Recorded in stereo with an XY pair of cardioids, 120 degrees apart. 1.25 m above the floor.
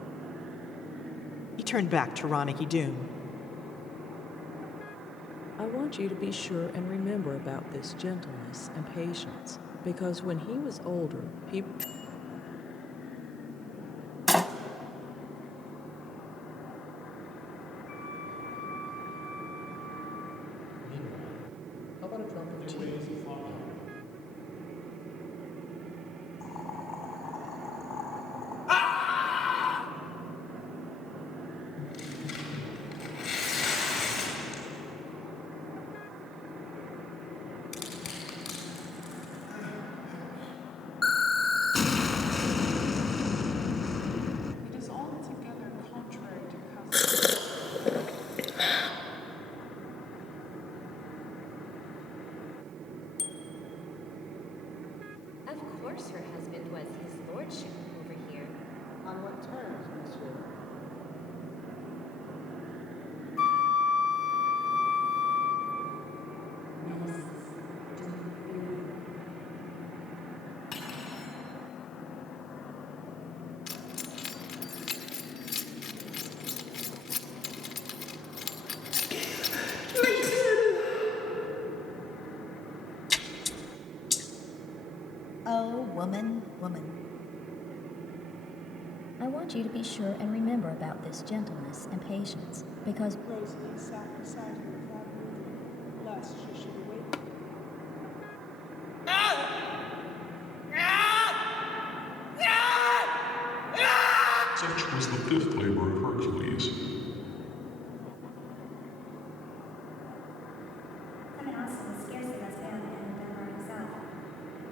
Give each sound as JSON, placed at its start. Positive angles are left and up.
{"t": 1.6, "sound": "a man speaking", "azimuth_deg": 40, "distance_m": 0.7}
{"t": 5.6, "sound": "a woman speaking", "azimuth_deg": 30, "distance_m": 0.7}
{"t": 11.8, "sound": "a bell", "azimuth_deg": 65, "distance_m": 1.5}
{"t": 14.3, "sound": "a door slam", "azimuth_deg": 5, "distance_m": 0.8}
{"t": 17.9, "sound": "a flute", "azimuth_deg": 60, "distance_m": 7.0}
{"t": 20.8, "sound": "a man speaking", "azimuth_deg": 50, "distance_m": 5.5}
{"t": 22.6, "sound": "a man speaking", "azimuth_deg": 65, "distance_m": 8.0}
{"t": 26.4, "sound": "boiling", "azimuth_deg": 65, "distance_m": 8.5}
{"t": 28.7, "sound": "a scream", "azimuth_deg": 55, "distance_m": 1.4}
{"t": 31.8, "sound": "tearing paper", "azimuth_deg": 70, "distance_m": 8.5}
{"t": 37.7, "sound": "crushing", "azimuth_deg": 60, "distance_m": 7.5}
{"t": 39.4, "sound": "crying", "azimuth_deg": 65, "distance_m": 8.5}
{"t": 41.0, "sound": "an explosion", "azimuth_deg": 35, "distance_m": 1.5}
{"t": 44.6, "sound": "a woman speaking", "azimuth_deg": 60, "distance_m": 4.0}
{"t": 46.9, "sound": "a gasp", "azimuth_deg": 40, "distance_m": 1.9}
{"t": 53.2, "sound": "a bicycle bell", "azimuth_deg": 50, "distance_m": 2.0}
{"t": 55.5, "sound": "a woman speaking", "azimuth_deg": 65, "distance_m": 4.0}
{"t": 59.0, "sound": "a man speaking", "azimuth_deg": 50, "distance_m": 5.0}
{"t": 63.4, "sound": "a flute", "azimuth_deg": 50, "distance_m": 1.6}
{"t": 66.8, "sound": "a woman speaking", "azimuth_deg": 55, "distance_m": 4.5}
{"t": 70.7, "sound": "cutlery clinking", "azimuth_deg": 65, "distance_m": 7.0}
{"t": 73.7, "sound": "keys jangling", "azimuth_deg": 65, "distance_m": 1.7}
{"t": 79.1, "sound": "a sneeze", "azimuth_deg": 45, "distance_m": 2.5}
{"t": 83.1, "sound": "a splash", "azimuth_deg": 30, "distance_m": 1.2}
{"t": 85.5, "sound": "a woman speaking", "azimuth_deg": 50, "distance_m": 1.8}
{"t": 89.2, "sound": "a woman speaking", "azimuth_deg": 35, "distance_m": 1.0}
{"t": 93.2, "sound": "a woman speaking", "azimuth_deg": 45, "distance_m": 4.0}
{"t": 97.1, "sound": "tapping", "azimuth_deg": 50, "distance_m": 0.6}
{"t": 99.1, "sound": "a scream", "azimuth_deg": 60, "distance_m": 3.5}
{"t": 104.6, "sound": "a man speaking", "azimuth_deg": 60, "distance_m": 4.5}
{"t": 111.3, "sound": "a woman speaking", "azimuth_deg": 70, "distance_m": 7.5}